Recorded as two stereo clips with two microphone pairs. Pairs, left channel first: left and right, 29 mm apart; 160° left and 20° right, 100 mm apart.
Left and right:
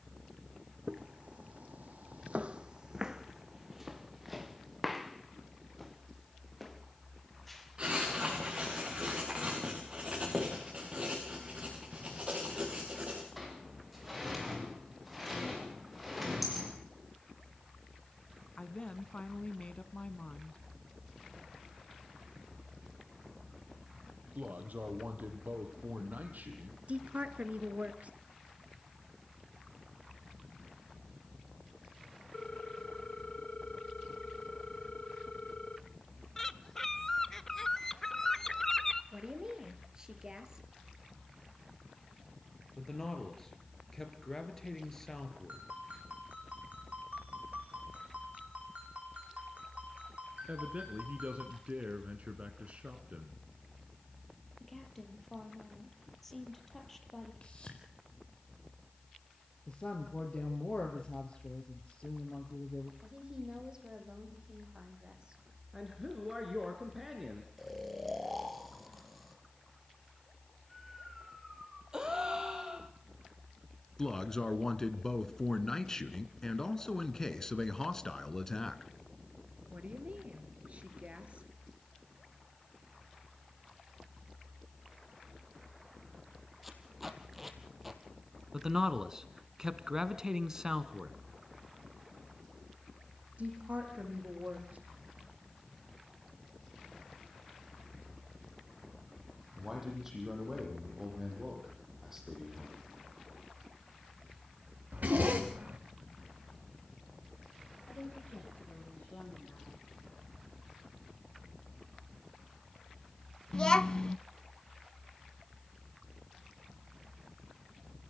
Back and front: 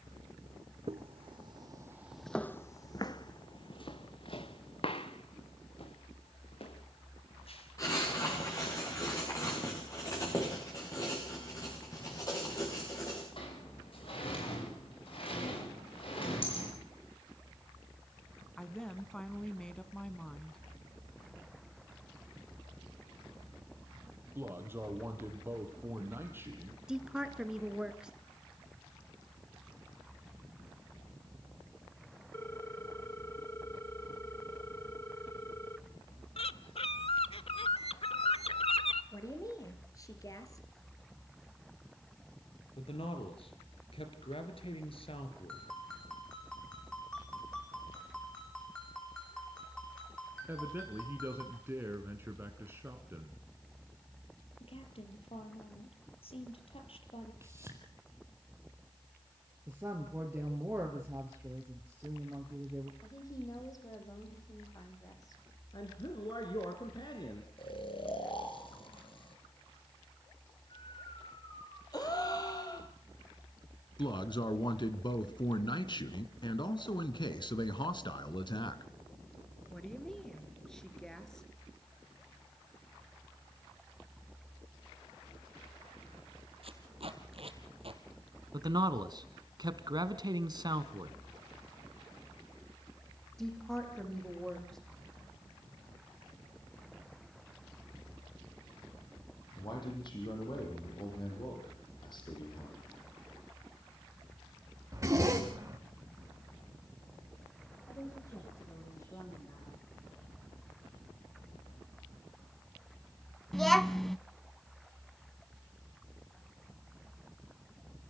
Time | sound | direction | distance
0.9 | footsteps | 40° right | 0.9 m
7.8 | writing | 145° right | 8 m
13.4 | a sliding door | 175° right | 7.5 m
18.6 | a woman speaking | 80° left | 1.2 m
24.4 | a man speaking | 85° right | 5 m
26.9 | a woman speaking | 100° right | 1.9 m
32.3 | a ringtone | 110° left | 0.9 m
36.4 | a bird | 165° left | 0.6 m
39.1 | a woman speaking | 145° right | 3.5 m
42.8 | a man speaking | 165° left | 3.5 m
45.5 | a ringtone | 120° right | 8 m
50.5 | a man speaking | 80° right | 1.7 m
54.6 | a woman speaking | 175° left | 4.5 m
57.4 | a whoosh | 45° left | 4 m
59.7 | a woman speaking | 50° left | 3.5 m
63.0 | a woman speaking | 145° right | 6.5 m
65.7 | a man speaking | 170° right | 2.5 m
67.6 | snoring | 175° right | 2.5 m
71.9 | a gasp | 150° right | 3 m
74.0 | a man speaking | 160° left | 1.9 m
79.7 | a woman speaking | 115° right | 3 m
86.6 | tape being pulled | 5° right | 2.5 m
88.5 | a man speaking | 25° right | 1.7 m
93.4 | a woman speaking | 115° right | 7 m
99.6 | a man speaking | 160° right | 6.5 m
104.9 | a zipper | 80° right | 3 m
107.9 | a woman speaking | 100° left | 10 m
113.5 | a child speaking | 75° left | 0.6 m